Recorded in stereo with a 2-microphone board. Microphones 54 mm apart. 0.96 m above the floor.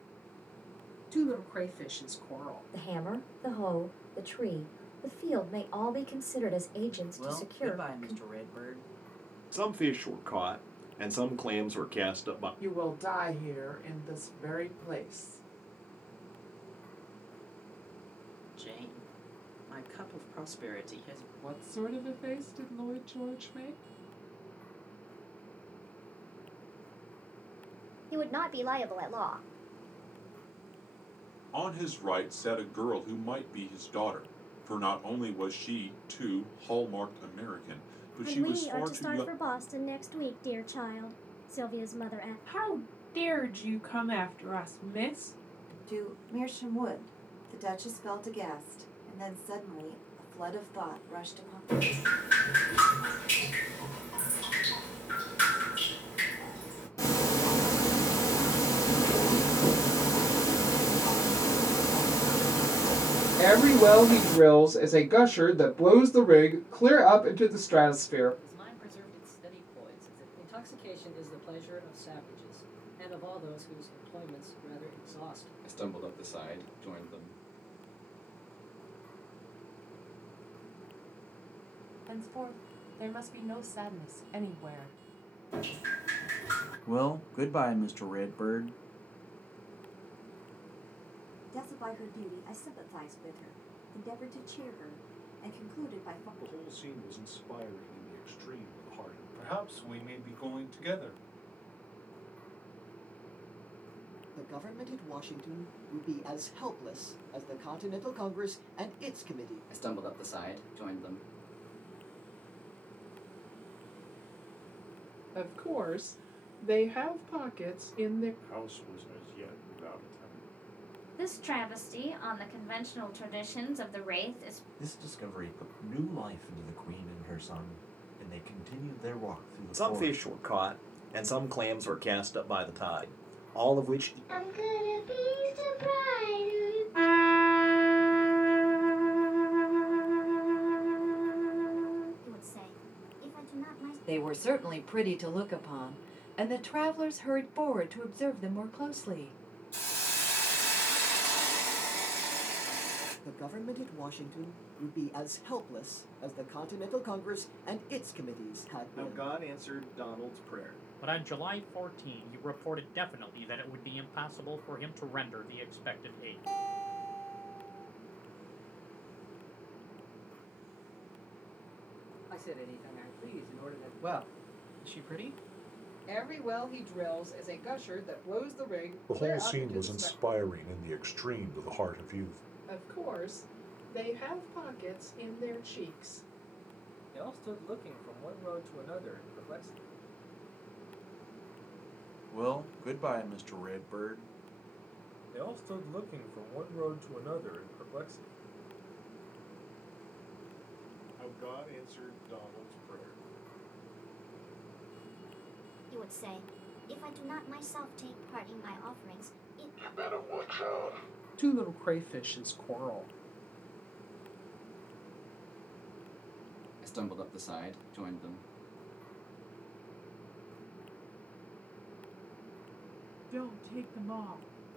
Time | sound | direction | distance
1.1 | a woman speaking | 10° left (ahead or behind) | 1.8 m
2.7 | a woman speaking | 55° left (ahead or behind) | 1.0 m
7.2 | a man speaking | 5° left (ahead or behind) | 0.8 m
9.5 | a man speaking | 25° right (ahead or behind) | 0.5 m
12.6 | a woman speaking | 40° left (ahead or behind) | 1.1 m
18.6 | a woman speaking | centre (ahead or behind) | 0.7 m
21.4 | a woman speaking | 10° right (ahead or behind) | 0.9 m
28.1 | a woman speaking | 55° right (ahead or behind) | 0.5 m
31.5 | a man speaking | 70° left (ahead or behind) | 1.2 m
38.2 | a woman speaking | 60° left (ahead or behind) | 0.6 m
42.5 | a woman speaking | 40° left (ahead or behind) | 0.8 m
45.9 | a woman speaking | 30° left (ahead or behind) | 1.7 m
51.7 | dripping | 35° left (ahead or behind) | 1.7 m
57.0 | ticking | 75° left (ahead or behind) | 0.8 m
63.4 | a woman speaking | 65° left (ahead or behind) | 1.2 m
68.4 | a man speaking | 20° left (ahead or behind) | 2.5 m
70.4 | a man speaking | 55° left (ahead or behind) | 2.5 m
75.6 | a man speaking | 30° left (ahead or behind) | 2 m
82.1 | a woman speaking | 60° right (ahead or behind) | 0.6 m
85.5 | dripping | 60° left (ahead or behind) | 1.4 m
86.9 | a man speaking | 60° left (ahead or behind) | 0.6 m
91.5 | a woman speaking | 70° left (ahead or behind) | 1.7 m
96.4 | a man speaking | 35° left (ahead or behind) | 1.4 m
99.3 | a man speaking | 30° left (ahead or behind) | 2.5 m
104.4 | a man speaking | 20° right (ahead or behind) | 0.7 m
109.7 | a man speaking | 45° left (ahead or behind) | 1.6 m
115.3 | a woman speaking | 25° right (ahead or behind) | 0.7 m
118.4 | a man speaking | 25° left (ahead or behind) | 1.6 m
121.2 | a woman speaking | 55° left (ahead or behind) | 1.1 m
124.8 | a man speaking | 60° left (ahead or behind) | 1.3 m
129.7 | a man speaking | 55° right (ahead or behind) | 0.5 m
134.3 | singing | 25° left (ahead or behind) | 1.0 m
136.9 | a trumpet | 30° left (ahead or behind) | 1.4 m
142.2 | a woman speaking | 50° left (ahead or behind) | 1.2 m
144.1 | a woman speaking | 20° left (ahead or behind) | 1.1 m
149.7 | a hiss | 45° left (ahead or behind) | 1.8 m
153.2 | a man speaking | 40° left (ahead or behind) | 0.6 m
159.0 | a man speaking | 55° left (ahead or behind) | 1.3 m
161.0 | a man speaking | 60° left (ahead or behind) | 0.6 m
166.5 | a guitar | 70° left (ahead or behind) | 1.8 m
172.3 | a man speaking | 60° left (ahead or behind) | 1.4 m
174.0 | a man speaking | 30° right (ahead or behind) | 0.6 m
176.1 | a woman speaking | 30° left (ahead or behind) | 1.2 m
179.1 | a man speaking | 70° right (ahead or behind) | 0.6 m
182.7 | a woman speaking | 50° left (ahead or behind) | 1.9 m
187.1 | a man speaking | 15° left (ahead or behind) | 1.6 m
192.3 | a man speaking | 5° left (ahead or behind) | 0.6 m
195.3 | a man speaking | 50° right (ahead or behind) | 0.5 m
201.2 | a man speaking | 30° left (ahead or behind) | 1.8 m
205.9 | a woman speaking | 15° left (ahead or behind) | 0.9 m
209.8 | laughter | 15° right (ahead or behind) | 0.7 m
211.4 | a woman speaking | 30° left (ahead or behind) | 0.5 m
216.8 | a man speaking | 5° right (ahead or behind) | 1.1 m
223.3 | a woman speaking | 50° right (ahead or behind) | 1.0 m